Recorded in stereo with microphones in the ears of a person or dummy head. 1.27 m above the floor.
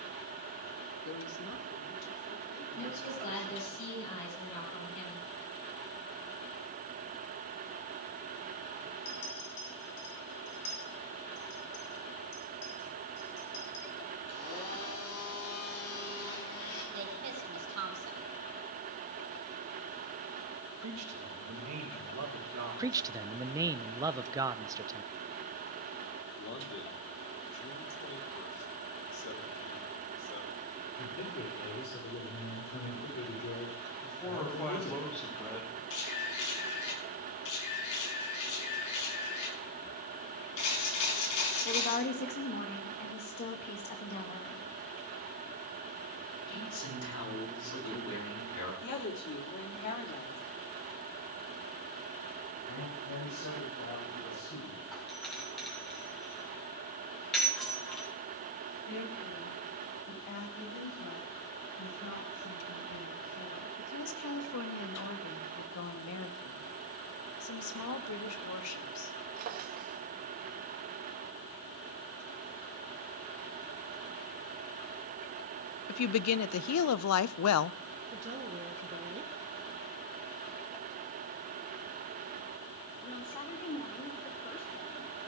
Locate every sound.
1.1 s a woman speaking: 80° left, 2 m; by 3.8 s 75° left (ahead or behind), 5 m
2.8 s a woman speaking: 40° left (ahead or behind), 8.5 m
9.1 s a clink: 60° left (ahead or behind), 4.5 m
14.3 s a blender: 50° left (ahead or behind), 6 m
16.9 s a woman speaking: 85° right, 3.5 m
20.8 s a man speaking: 75° right (ahead or behind), 3.5 m
22.8 s a man speaking: 15° right (ahead or behind), 0.5 m
26.4 s a man speaking: 70° left (ahead or behind), 3.5 m
31.0 s a man speaking: 70° left (ahead or behind), 5 m
34.0 s a man speaking: 10° left (ahead or behind), 7.5 m
35.9 s a camera shutter: 60° left (ahead or behind), 9.5 m
41.6 s a woman speaking: 50° left (ahead or behind), 2.5 m
46.5 s a man speaking: 85° left, 10 m
48.8 s a woman speaking: 60° left (ahead or behind), 3.5 m
52.7 s a man speaking: 85° left, 8 m
54.9 s a doorbell: centre (ahead or behind), 7 m
58.9 s a woman speaking: 70° left (ahead or behind), 6 m
63.8 s a woman speaking: 85° left, 2.0 m
69.4 s a drawer: 40° right (ahead or behind), 0.7 m
75.9 s a woman speaking: 85° left, 0.5 m
78.1 s a woman speaking: 35° right (ahead or behind), 1.0 m
83.0 s a woman speaking: 40° left (ahead or behind), 2.5 m